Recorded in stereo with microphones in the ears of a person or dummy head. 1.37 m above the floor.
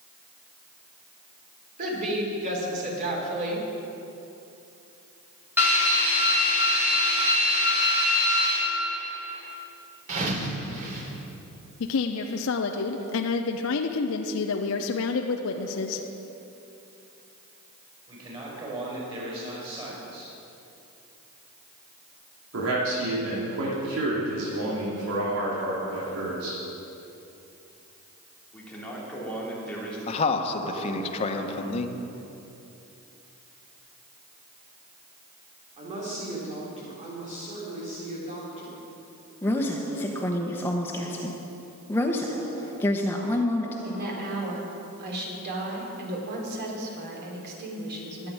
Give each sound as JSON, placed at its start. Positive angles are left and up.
{"t": 1.8, "sound": "a woman speaking", "side_deg": -45, "distance_m": 4.0}
{"t": 5.6, "sound": "a drill", "side_deg": -10, "distance_m": 4.5}
{"t": 10.1, "sound": "a thud", "side_deg": -45, "distance_m": 2.5}
{"t": 11.8, "sound": "a woman speaking", "side_deg": 70, "distance_m": 0.7}
{"t": 18.1, "sound": "a man speaking", "side_deg": -35, "distance_m": 5.0}
{"t": 22.5, "sound": "a man speaking", "side_deg": -85, "distance_m": 3.0}
{"t": 28.5, "sound": "a man speaking", "side_deg": 10, "distance_m": 3.0}
{"t": 30.1, "sound": "a man speaking", "side_deg": 30, "distance_m": 1.2}
{"t": 35.8, "sound": "a woman speaking", "side_deg": -30, "distance_m": 3.5}
{"t": 39.4, "sound": "a woman speaking", "side_deg": 10, "distance_m": 1.1}
{"t": 43.8, "sound": "a woman speaking", "side_deg": -60, "distance_m": 3.5}